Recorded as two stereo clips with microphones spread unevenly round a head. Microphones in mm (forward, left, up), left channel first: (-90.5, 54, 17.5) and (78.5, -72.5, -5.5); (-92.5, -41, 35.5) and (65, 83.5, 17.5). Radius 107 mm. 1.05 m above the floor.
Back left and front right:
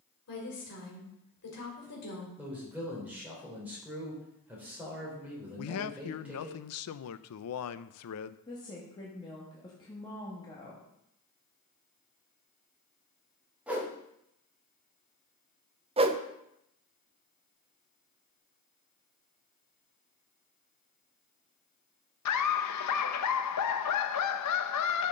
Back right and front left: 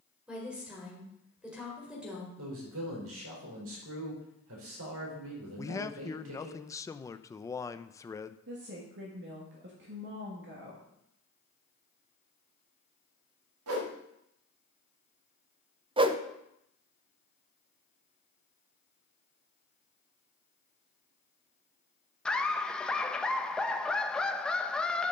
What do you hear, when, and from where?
0.3 s a woman speaking: 125° left, 3.5 m
2.4 s a man speaking: 45° left, 3.5 m
5.6 s a man speaking: 140° left, 0.5 m
8.5 s a woman speaking: 70° left, 1.5 m
13.7 s a whoosh: 50° left, 1.7 m
16.0 s a whoosh: straight ahead, 0.6 m
22.2 s laughter: 130° left, 0.8 m